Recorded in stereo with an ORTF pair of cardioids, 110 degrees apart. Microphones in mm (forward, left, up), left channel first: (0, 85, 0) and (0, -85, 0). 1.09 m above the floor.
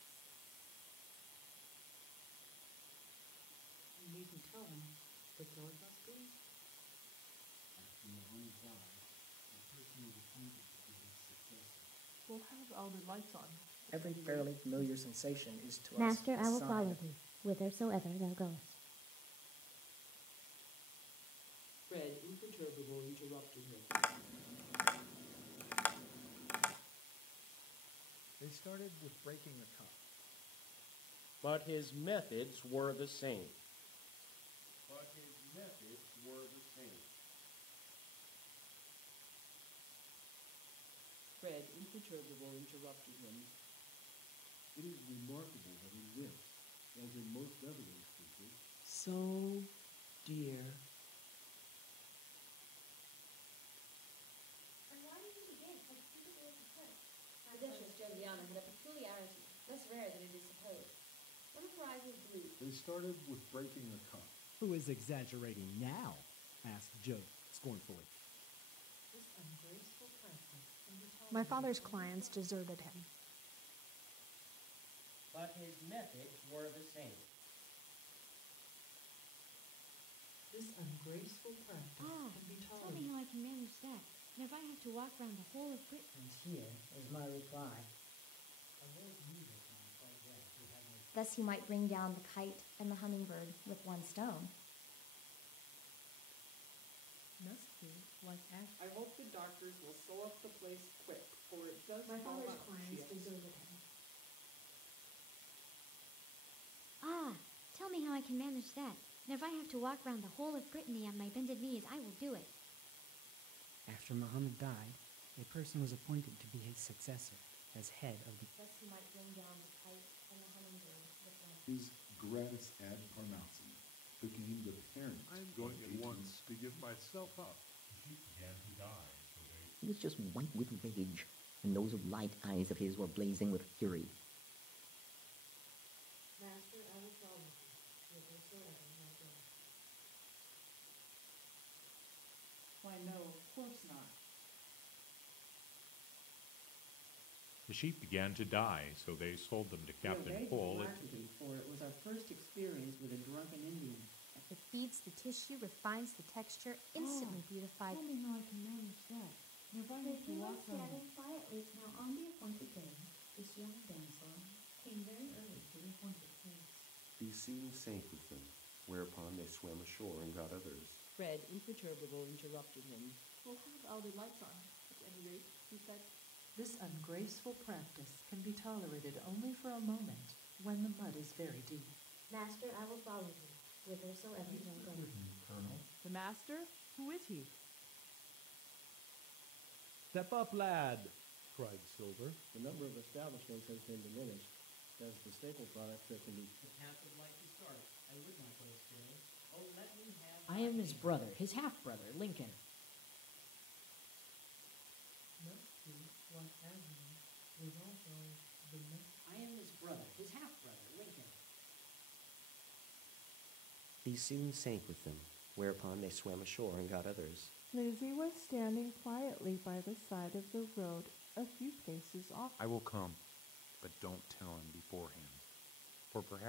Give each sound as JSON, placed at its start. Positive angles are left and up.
{"t": 4.0, "sound": "a woman speaking", "azimuth_deg": -5, "distance_m": 4.5}
{"t": 7.8, "sound": "a man speaking", "azimuth_deg": 25, "distance_m": 8.0}
{"t": 12.3, "sound": "a woman speaking", "azimuth_deg": -15, "distance_m": 1.8}
{"t": 13.9, "sound": "a man speaking", "azimuth_deg": -20, "distance_m": 1.8}
{"t": 16.0, "sound": "a woman speaking", "azimuth_deg": -10, "distance_m": 0.6}
{"t": 21.9, "sound": "a woman speaking", "azimuth_deg": 35, "distance_m": 3.5}
{"t": 23.9, "sound": "tapping", "azimuth_deg": 10, "distance_m": 1.3}
{"t": 28.4, "sound": "a man speaking", "azimuth_deg": 65, "distance_m": 1.0}
{"t": 31.4, "sound": "a man speaking", "azimuth_deg": 30, "distance_m": 1.1}
{"t": 34.9, "sound": "a man speaking", "azimuth_deg": 20, "distance_m": 8.0}
{"t": 41.4, "sound": "a woman speaking", "azimuth_deg": -40, "distance_m": 2.0}
{"t": 44.8, "sound": "a man speaking", "azimuth_deg": 30, "distance_m": 1.8}
{"t": 48.9, "sound": "a woman speaking", "azimuth_deg": 40, "distance_m": 1.4}
{"t": 54.9, "sound": "a woman speaking", "azimuth_deg": 35, "distance_m": 6.5}
{"t": 57.5, "sound": "a woman speaking", "azimuth_deg": -40, "distance_m": 4.0}
{"t": 62.6, "sound": "a man speaking", "azimuth_deg": 30, "distance_m": 2.5}
{"t": 64.6, "sound": "a man speaking", "azimuth_deg": 55, "distance_m": 0.6}
{"t": 69.1, "sound": "a woman speaking", "azimuth_deg": 25, "distance_m": 4.0}
{"t": 71.3, "sound": "a woman speaking", "azimuth_deg": -20, "distance_m": 0.9}
{"t": 75.3, "sound": "a man speaking", "azimuth_deg": -5, "distance_m": 7.0}
{"t": 80.5, "sound": "a woman speaking", "azimuth_deg": 50, "distance_m": 4.5}
{"t": 82.0, "sound": "a woman speaking", "azimuth_deg": -40, "distance_m": 1.7}
{"t": 86.1, "sound": "a man speaking", "azimuth_deg": 15, "distance_m": 6.5}
{"t": 88.8, "sound": "a man speaking", "azimuth_deg": 50, "distance_m": 6.0}
{"t": 91.1, "sound": "a woman speaking", "azimuth_deg": 55, "distance_m": 1.5}
{"t": 97.4, "sound": "a woman speaking", "azimuth_deg": 65, "distance_m": 1.3}
{"t": 98.8, "sound": "a woman speaking", "azimuth_deg": -40, "distance_m": 3.5}
{"t": 102.0, "sound": "a woman speaking", "azimuth_deg": -15, "distance_m": 4.0}
{"t": 107.0, "sound": "a woman speaking", "azimuth_deg": -5, "distance_m": 1.3}
{"t": 113.9, "sound": "a man speaking", "azimuth_deg": -60, "distance_m": 0.7}
{"t": 118.6, "sound": "a woman speaking", "azimuth_deg": -40, "distance_m": 5.0}
{"t": 121.7, "sound": "a man speaking", "azimuth_deg": 55, "distance_m": 2.5}
{"t": 125.3, "sound": "a man speaking", "azimuth_deg": 20, "distance_m": 1.6}
{"t": 127.9, "sound": "a man speaking", "azimuth_deg": -15, "distance_m": 9.5}
{"t": 129.8, "sound": "a man speaking", "azimuth_deg": -5, "distance_m": 1.0}
{"t": 136.4, "sound": "a woman speaking", "azimuth_deg": -40, "distance_m": 5.5}
{"t": 142.8, "sound": "a woman speaking", "azimuth_deg": -65, "distance_m": 2.5}
{"t": 147.7, "sound": "a man speaking", "azimuth_deg": 55, "distance_m": 0.9}
{"t": 150.0, "sound": "a woman speaking", "azimuth_deg": -50, "distance_m": 2.5}
{"t": 154.5, "sound": "a woman speaking", "azimuth_deg": -20, "distance_m": 1.2}
{"t": 157.0, "sound": "a woman speaking", "azimuth_deg": 30, "distance_m": 1.6}
{"t": 160.0, "sound": "a woman speaking", "azimuth_deg": 5, "distance_m": 6.0}
{"t": 161.7, "sound": "a woman speaking", "azimuth_deg": 10, "distance_m": 6.0}
{"t": 167.2, "sound": "a man speaking", "azimuth_deg": -15, "distance_m": 2.0}
{"t": 171.2, "sound": "a woman speaking", "azimuth_deg": 45, "distance_m": 1.4}
{"t": 173.4, "sound": "a woman speaking", "azimuth_deg": -30, "distance_m": 2.0}
{"t": 176.6, "sound": "a woman speaking", "azimuth_deg": -15, "distance_m": 2.5}
{"t": 182.3, "sound": "a woman speaking", "azimuth_deg": -15, "distance_m": 5.0}
{"t": 184.5, "sound": "a man speaking", "azimuth_deg": 30, "distance_m": 8.0}
{"t": 186.0, "sound": "a woman speaking", "azimuth_deg": -5, "distance_m": 0.6}
{"t": 190.1, "sound": "a man speaking", "azimuth_deg": -65, "distance_m": 0.6}
{"t": 192.5, "sound": "a man speaking", "azimuth_deg": -45, "distance_m": 1.6}
{"t": 196.6, "sound": "a man speaking", "azimuth_deg": 60, "distance_m": 8.0}
{"t": 200.5, "sound": "a man speaking", "azimuth_deg": 35, "distance_m": 1.2}
{"t": 205.4, "sound": "a woman speaking", "azimuth_deg": 15, "distance_m": 5.0}
{"t": 209.3, "sound": "a man speaking", "azimuth_deg": -60, "distance_m": 3.0}
{"t": 214.1, "sound": "a man speaking", "azimuth_deg": -50, "distance_m": 0.9}
{"t": 217.7, "sound": "a woman speaking", "azimuth_deg": 15, "distance_m": 0.7}
{"t": 222.6, "sound": "a man speaking", "azimuth_deg": 20, "distance_m": 0.5}